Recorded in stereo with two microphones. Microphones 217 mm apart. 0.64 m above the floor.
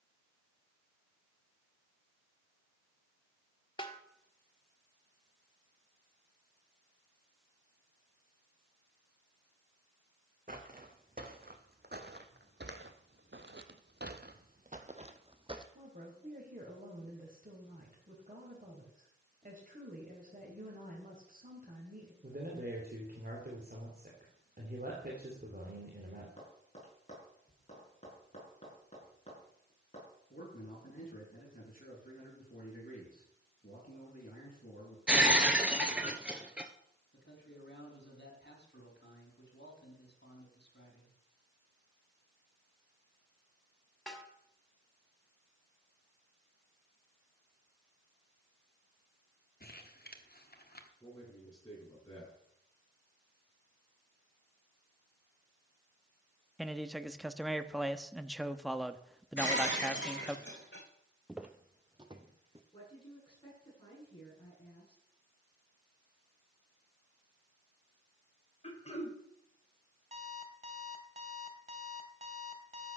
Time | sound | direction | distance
3.8 | a snare drum | 25° left (ahead or behind) | 1.5 m
10.5 | footsteps | 40° right (ahead or behind) | 2 m
15.8 | a woman speaking | 40° right (ahead or behind) | 3 m
22.2 | a man speaking | 45° right (ahead or behind) | 2.5 m
26.4 | tapping | 30° left (ahead or behind) | 6.5 m
30.3 | a man speaking | 40° left (ahead or behind) | 7.5 m
35.1 | breaking glass | 5° right (ahead or behind) | 1.3 m
37.1 | a man speaking | 50° left (ahead or behind) | 5 m
44.1 | a snare drum | centre (ahead or behind) | 2.5 m
49.6 | crumpling | 45° left (ahead or behind) | 1.5 m
51.0 | a man speaking | 15° left (ahead or behind) | 9 m
56.6 | a man speaking | centre (ahead or behind) | 0.7 m
59.4 | breaking glass | 55° left (ahead or behind) | 3 m
61.3 | footsteps | centre (ahead or behind) | 0.8 m
62.7 | a woman speaking | 25° left (ahead or behind) | 8.5 m
68.6 | throat clearing | 30° left (ahead or behind) | 2 m
70.1 | an alarm clock | 30° right (ahead or behind) | 1.7 m